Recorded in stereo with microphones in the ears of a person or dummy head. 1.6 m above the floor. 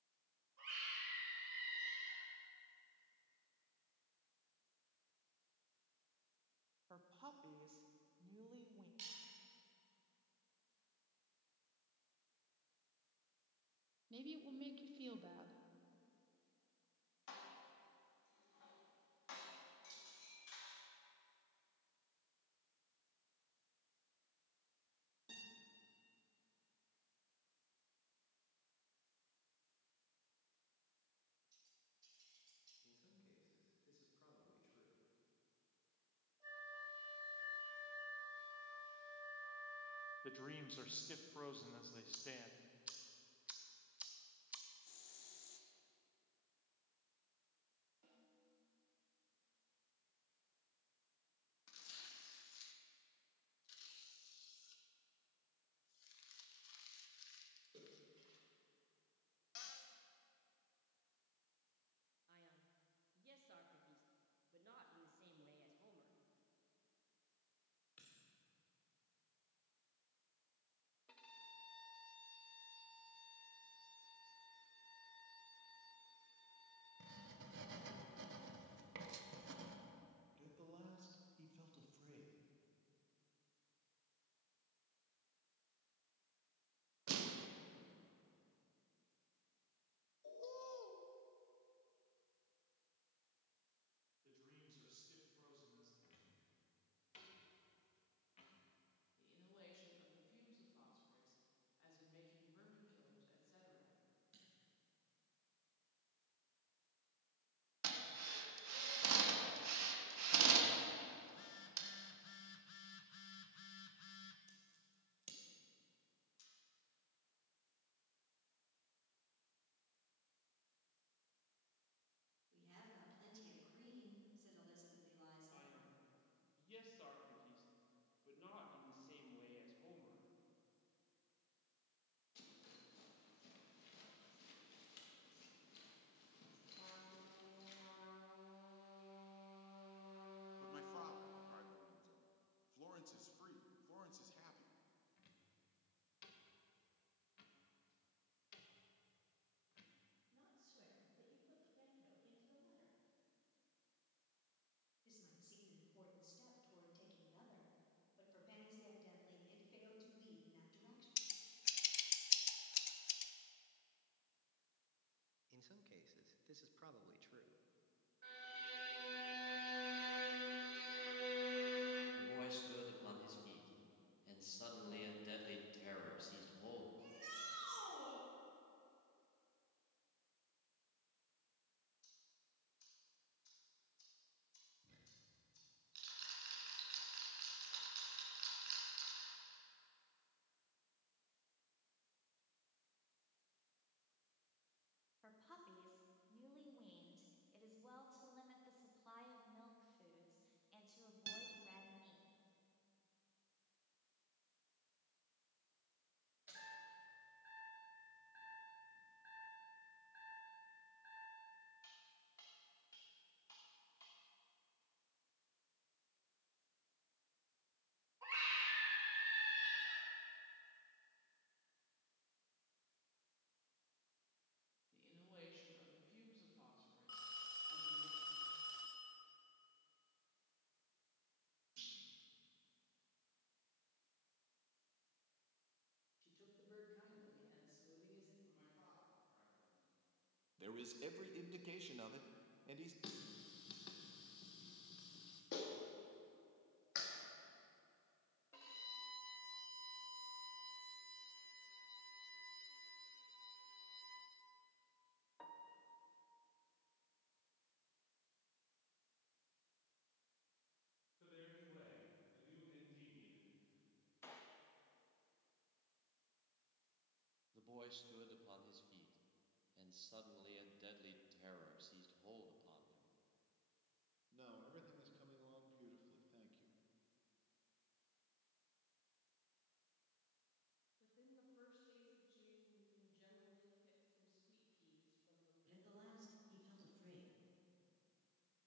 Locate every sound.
0.6 s a scream: 60° right (ahead or behind), 3.5 m
6.9 s a woman speaking: 25° right (ahead or behind), 0.9 m
9.0 s breaking glass: 40° right (ahead or behind), 3.5 m
14.1 s a woman speaking: 30° right (ahead or behind), 0.9 m
17.3 s dishes clattering: 65° left (ahead or behind), 1.8 m
19.9 s a dropped coin: 75° right (ahead or behind), 4.5 m
25.3 s a guitar: 20° right (ahead or behind), 3.5 m
31.5 s scissors: 25° right (ahead or behind), 5.5 m
32.8 s a man speaking: 65° left (ahead or behind), 2 m
36.4 s a flute: 20° right (ahead or behind), 4.5 m
40.2 s a man speaking: 10° left (ahead or behind), 0.8 m
42.1 s ticking: 5° right (ahead or behind), 0.6 m
44.8 s a hiss: 65° left (ahead or behind), 1.1 m
48.0 s a snare drum: 50° right (ahead or behind), 3 m
51.7 s tearing paper: 80° left, 1.1 m
57.7 s a splash: 30° right (ahead or behind), 5.5 m
59.5 s a cupboard door: 60° left (ahead or behind), 0.8 m
62.3 s a man speaking: 45° right (ahead or behind), 1.2 m
68.0 s a dropped coin: 5° left (ahead or behind), 2.5 m
71.1 s a violin: 5° left (ahead or behind), 0.9 m
77.0 s writing: 65° right (ahead or behind), 1.4 m
80.3 s a man speaking: 35° right (ahead or behind), 1.4 m
87.1 s an explosion: 75° right (ahead or behind), 0.8 m
90.2 s a bird: 85° left, 1.0 m
94.2 s a man speaking: 50° right (ahead or behind), 5 m
96.0 s a cupboard door: 40° left (ahead or behind), 1.6 m
99.2 s a woman speaking: 70° left (ahead or behind), 2.5 m
104.3 s a dropped coin: 60° right (ahead or behind), 3.5 m
107.8 s a drill: 90° right, 1.5 m
111.3 s a phone buzzing: 80° left, 0.7 m
114.5 s scissors: 30° right (ahead or behind), 1.3 m
116.4 s a camera shutter: 75° left (ahead or behind), 3 m
122.5 s a woman speaking: 75° right (ahead or behind), 4.5 m
125.5 s a man speaking: 30° left (ahead or behind), 2.5 m
132.3 s a rattle: 50° left (ahead or behind), 2 m
136.8 s a trumpet: 45° left (ahead or behind), 1.5 m
140.6 s a man speaking: 80° left, 1.1 m
145.2 s a cupboard door: 50° left (ahead or behind), 1.3 m
150.3 s a woman speaking: 60° right (ahead or behind), 2.5 m
155.1 s a woman speaking: 20° left (ahead or behind), 3.5 m
161.2 s scissors: 55° left (ahead or behind), 1.0 m
165.5 s a man speaking: 60° right (ahead or behind), 0.7 m
168.2 s a violin: 45° right (ahead or behind), 3.5 m
172.2 s a man speaking: 45° left (ahead or behind), 2.5 m
177.0 s a shout: 75° right (ahead or behind), 4.5 m
182.0 s ticking: 60° left (ahead or behind), 3 m
184.8 s ticking: 45° right (ahead or behind), 3 m
195.2 s a woman speaking: centre (ahead or behind), 1.3 m
201.3 s a guitar: 60° right (ahead or behind), 1.3 m
206.5 s a chime: 15° right (ahead or behind), 4.5 m
211.8 s cutlery clinking: 20° left (ahead or behind), 2.5 m
218.2 s a scream: 15° right (ahead or behind), 3.5 m
224.9 s a woman speaking: 5° left (ahead or behind), 2.5 m
227.1 s a phone ringing: 25° left (ahead or behind), 1.1 m
231.8 s a clunk: 75° right (ahead or behind), 3.5 m
236.2 s a man speaking: 15° left (ahead or behind), 4.5 m
238.4 s a man speaking: 40° left (ahead or behind), 5.5 m
240.6 s a man speaking: 30° right (ahead or behind), 0.7 m
243.0 s a running tap: 25° left (ahead or behind), 1.1 m
245.5 s a clap: 55° left (ahead or behind), 1.9 m
248.5 s a violin: 15° left (ahead or behind), 2.5 m
255.4 s a piano: 5° right (ahead or behind), 1.3 m
261.2 s a man speaking: 70° left (ahead or behind), 4.5 m
264.2 s a gunshot: 15° left (ahead or behind), 0.9 m
267.5 s a man speaking: 25° right (ahead or behind), 0.9 m
274.3 s a man speaking: 35° right (ahead or behind), 1.3 m
281.0 s a woman speaking: 55° left (ahead or behind), 2.5 m
285.6 s a man speaking: 45° right (ahead or behind), 4 m